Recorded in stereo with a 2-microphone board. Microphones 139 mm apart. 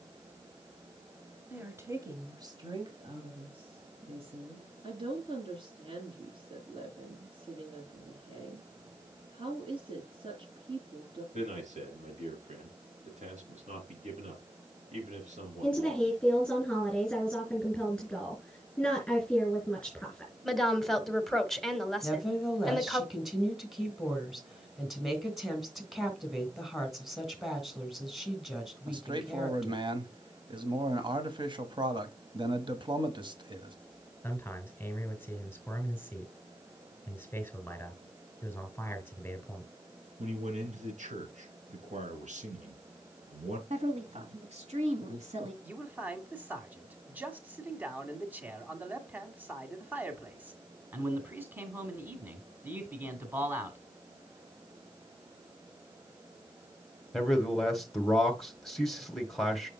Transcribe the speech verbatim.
They are taking your strength out of us, they said. I don't understand you, said Levin, sitting under the hay. How is it such people don't... Then I said, my dear friend, the task must not be given up, even if someone... Into the hayfields on holidays I was often compelled to go. Not, I fear, with much profit. Madame felt the reproach and the lesson. Nevertheless, and the she continued to keep orders and to make attempts to captivate the hearts of such bachelors as she judged weak in character. A straightforward man is more an artificial product than a diplomatist is. Sometimes Amory would see him squirm in his seat, and his face would light up. He was on fire to debate a point. When he went into the church, the choir was singing. What? Beverly found him extremely silly. You will find the sergeant just sitting down in the chair on the left-hand side of the fireplace. And when the priest came home in the evening, the youth began to bawl out. Nevertheless, the rocks ceaselessly clashed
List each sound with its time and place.
1.5 s a woman speaking: 15° right (ahead or behind), 1.5 m; by 4.7 s 45° right (ahead or behind), 2.5 m
4.8 s a woman speaking: 35° right (ahead or behind), 6.5 m
11.3 s a man speaking: 55° right (ahead or behind), 4 m
15.6 s a woman speaking: 5° left (ahead or behind), 4 m
20.4 s a woman speaking: centre (ahead or behind), 1.4 m
22.0 s a woman speaking: centre (ahead or behind), 2.5 m
28.9 s a man speaking: 35° right (ahead or behind), 1.2 m
34.2 s a man speaking: 15° left (ahead or behind), 2 m
40.2 s a man speaking: 60° right (ahead or behind), 3 m
43.7 s a woman speaking: 50° right (ahead or behind), 2.5 m
45.6 s a man speaking: 15° right (ahead or behind), 1.7 m
50.9 s a man speaking: 15° right (ahead or behind), 2 m
57.1 s a man speaking: centre (ahead or behind), 1.3 m